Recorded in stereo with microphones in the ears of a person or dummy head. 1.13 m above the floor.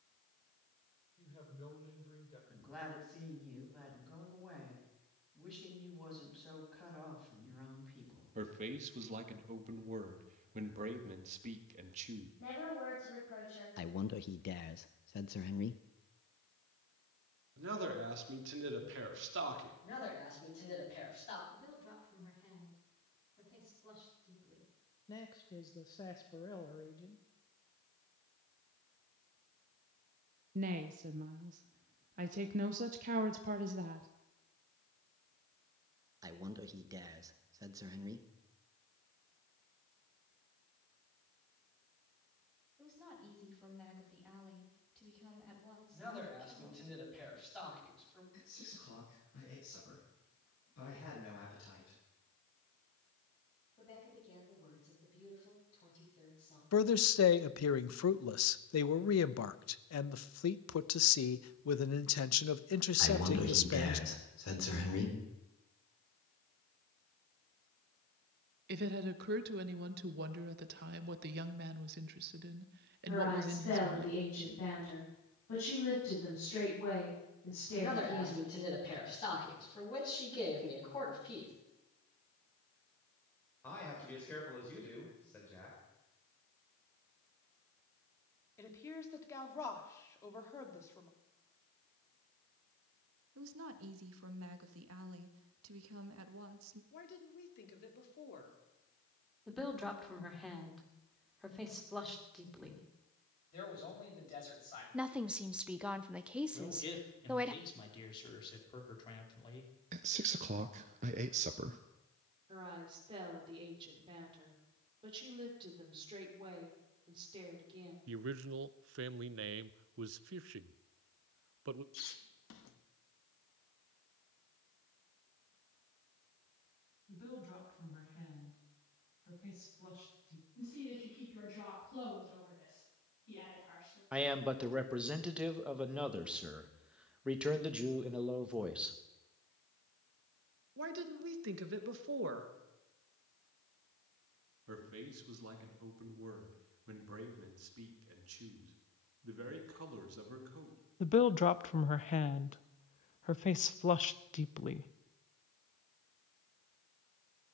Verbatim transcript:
You have no lingering I'm glad at difficulties. seeing you, but I'm going away, wishing you wasn't so cut off from your own people. Her face was like an open word when brave men speak and chew. Never words of reproach are. I wonder he dares, said Sir Henry. Another asked me to knit a pair of stockings. Another asked me to knit a pair of stockings. The bill dropped from her hands. Her face flushed deeply. Next is the sarsaparilla region. Nay, said Miles, I take no such coward's part as that. I wonder he dares, said Sir Henry. It was not easy for Meg of the Alley to become at once. Another asked me to knit a pair of stockings for. At six o'clock, I ate supper, but I had no appetite. Rebecca began the words of the beautiful twenty-third Psalm. Further stay appearing fruitless, they were re-embarked, and the fleet put to sea with an intention of intercepting the Spanish. Dares, said Sir Henry. If it had occurred to anyone to wonder at the time what the young man was interested in, and her what was in his mind, the ancient banter, but she lifted them straightway and stared. Another asked me to knit a pair of stockings, for which she gave me a quart of piece. I have to be as careful as you do, said Jack. It appears that Gavroche overheard this remark. It was not easy for Meg of the Alley to become at once. Why didn't we think of it before? The bill dropped from her hand. Her face flushed deeply. There was only the desert silence. Nothing seems to be gone from the cases. No if in the case, my dear sir, said Perker triumphantly. At six o'clock, I ate supper. Her eyes fell at the ancient banter, but she lifted them straightway and stared again. The original family name was Fishing, but the bill dropped from her hand. Her face flushed deeply. See that you keep your jaw closed over this, he added harshly. I am but the representative of another, sir, returned the Jew in a low voice. Why didn't we think of it before? Her face was like an open word when brave men speak and choose. The very colors of her coat. The bill dropped from her hand. Her face flushed deeply.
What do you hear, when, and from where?
1.2 s a woman speaking: 30° left (ahead or behind), 5.5 m
2.5 s a woman speaking: centre (ahead or behind), 6.5 m
8.3 s a man speaking: 40° right (ahead or behind), 1.5 m
12.4 s a woman speaking: 75° left (ahead or behind), 6 m
13.8 s a man speaking: 60° left (ahead or behind), 0.5 m
17.6 s a man speaking: 70° right (ahead or behind), 2.5 m
19.8 s a man speaking: 50° left (ahead or behind), 8.5 m
21.5 s a woman speaking: 30° left (ahead or behind), 8.5 m
25.1 s a man speaking: 20° left (ahead or behind), 1.1 m
30.6 s a woman speaking: 45° right (ahead or behind), 0.7 m
36.2 s a man speaking: 20° right (ahead or behind), 1.2 m
42.8 s a woman speaking: 5° left (ahead or behind), 7 m
45.9 s a man speaking: 5° left (ahead or behind), 7.5 m
48.3 s a man speaking: 70° left (ahead or behind), 9.5 m
53.8 s a woman speaking: 40° left (ahead or behind), 7.5 m
56.7 s a man speaking: 80° left, 0.8 m
63.0 s a man speaking: 85° left, 3.5 m
68.7 s a woman speaking: 55° right (ahead or behind), 1.2 m
73.1 s a woman speaking: 75° left (ahead or behind), 7.5 m
77.8 s a man speaking: 25° left (ahead or behind), 8.5 m
83.6 s a man speaking: 10° left (ahead or behind), 4.5 m
88.6 s a woman speaking: 15° left (ahead or behind), 2.5 m
93.3 s a woman speaking: 75° right (ahead or behind), 1.6 m
96.9 s a woman speaking: 55° left (ahead or behind), 3 m
99.5 s a woman speaking: centre (ahead or behind), 2.5 m
103.5 s a man speaking: 40° left (ahead or behind), 5.5 m
104.9 s a woman speaking: 10° right (ahead or behind), 0.8 m
106.5 s a man speaking: 25° left (ahead or behind), 3 m
109.9 s a man speaking: 35° right (ahead or behind), 0.6 m
112.5 s a woman speaking: 30° right (ahead or behind), 3.5 m
118.1 s a man speaking: 70° right (ahead or behind), 0.5 m
121.9 s a squeak: 75° left (ahead or behind), 1.1 m
127.1 s a woman speaking: 45° left (ahead or behind), 10 m
130.6 s a woman speaking: 60° left (ahead or behind), 10 m
134.1 s a man speaking: 10° right (ahead or behind), 1.2 m
140.8 s a woman speaking: 65° right (ahead or behind), 1.5 m
144.7 s a man speaking: 75° right (ahead or behind), 2.5 m
151.0 s a woman speaking: 35° left (ahead or behind), 0.6 m